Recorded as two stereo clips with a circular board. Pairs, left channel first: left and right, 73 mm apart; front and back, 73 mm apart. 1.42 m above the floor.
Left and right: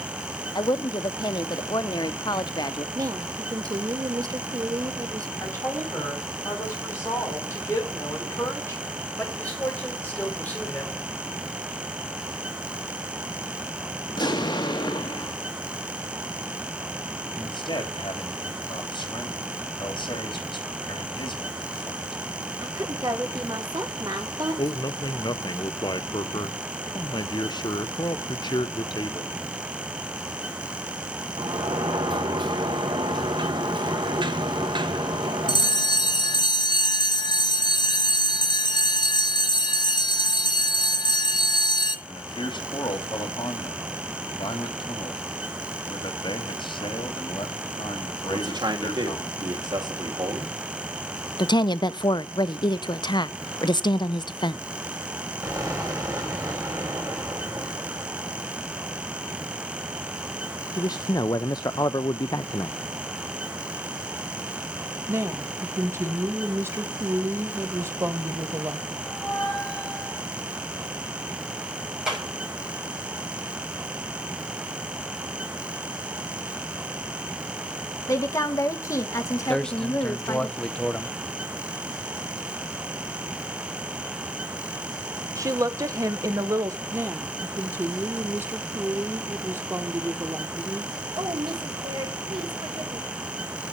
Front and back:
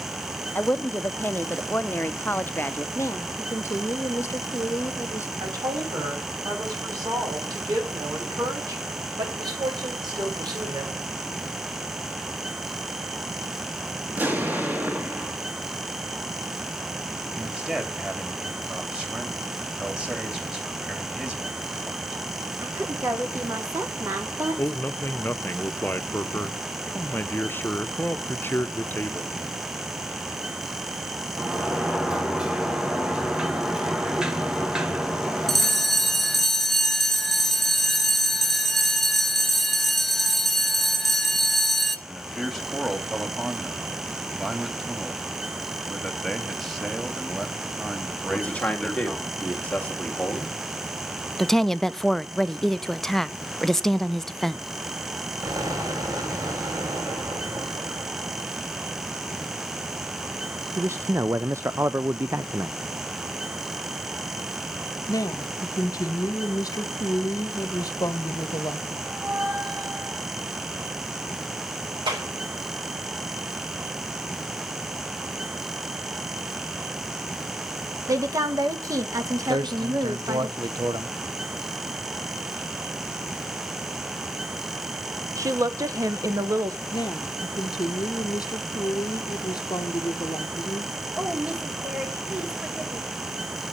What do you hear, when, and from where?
0.6 s a woman speaking: 65° left, 0.7 m
3.0 s a woman speaking: 50° right, 1.6 m
5.4 s a woman speaking: 145° left, 7 m
9.2 s a man speaking: 160° left, 7 m
14.1 s an explosion: 115° left, 1.8 m
17.3 s a man speaking: 105° left, 3.5 m
22.6 s a woman speaking: 130° right, 3.5 m
24.6 s a man speaking: 65° left, 0.8 m
31.4 s a sliding door: 100° right, 1.5 m
35.5 s a bell: 90° left, 1.0 m
42.1 s a man speaking: 90° left, 2.5 m
48.3 s a man speaking: 70° right, 2 m
51.4 s a woman speaking: 85° left, 0.5 m
55.4 s an explosion: 140° right, 6 m
60.7 s a man speaking: 125° left, 0.5 m
65.1 s a woman speaking: 35° right, 1.1 m
69.0 s a squeak: 155° left, 5.5 m
72.1 s a clap: 175° right, 6 m
78.1 s a woman speaking: 140° left, 1.3 m
79.5 s a man speaking: 170° left, 1.1 m
85.4 s a woman speaking: 135° right, 1.2 m
86.9 s a woman speaking: 30° right, 0.8 m
91.2 s a woman speaking: 105° right, 3 m